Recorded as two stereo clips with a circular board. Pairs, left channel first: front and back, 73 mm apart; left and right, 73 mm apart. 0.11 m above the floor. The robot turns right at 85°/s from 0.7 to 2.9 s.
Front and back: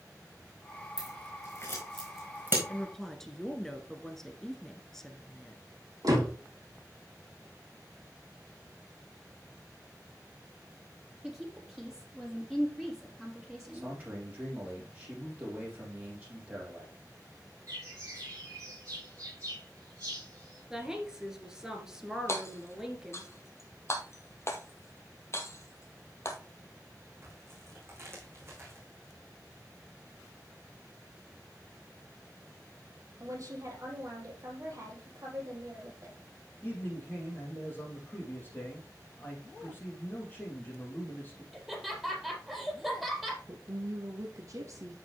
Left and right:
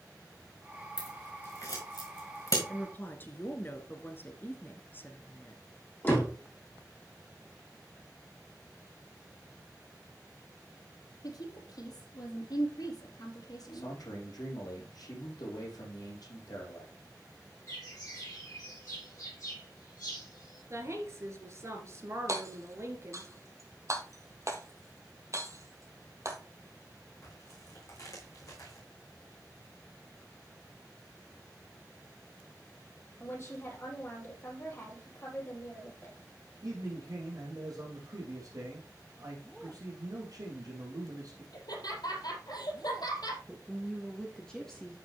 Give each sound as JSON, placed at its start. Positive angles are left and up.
{"t": 1.0, "sound": "scissors", "azimuth_deg": -10, "distance_m": 5.0}
{"t": 2.7, "sound": "a woman speaking", "azimuth_deg": 60, "distance_m": 1.2}
{"t": 6.0, "sound": "a door slam", "azimuth_deg": 150, "distance_m": 4.5}
{"t": 11.2, "sound": "a woman speaking", "azimuth_deg": 95, "distance_m": 3.5}
{"t": 13.7, "sound": "a man speaking", "azimuth_deg": 110, "distance_m": 5.0}
{"t": 17.7, "sound": "a bird", "azimuth_deg": 135, "distance_m": 5.5}
{"t": 20.7, "sound": "a woman speaking", "azimuth_deg": -105, "distance_m": 2.0}
{"t": 22.3, "sound": "hammering", "azimuth_deg": -50, "distance_m": 1.5}
{"t": 27.2, "sound": "tearing paper", "azimuth_deg": 130, "distance_m": 5.0}
{"t": 33.2, "sound": "a woman speaking", "azimuth_deg": 145, "distance_m": 4.5}
{"t": 36.6, "sound": "a man speaking", "azimuth_deg": -60, "distance_m": 4.0}
{"t": 41.5, "sound": "laughter", "azimuth_deg": 95, "distance_m": 4.0}
{"t": 43.5, "sound": "a woman speaking", "azimuth_deg": 170, "distance_m": 1.7}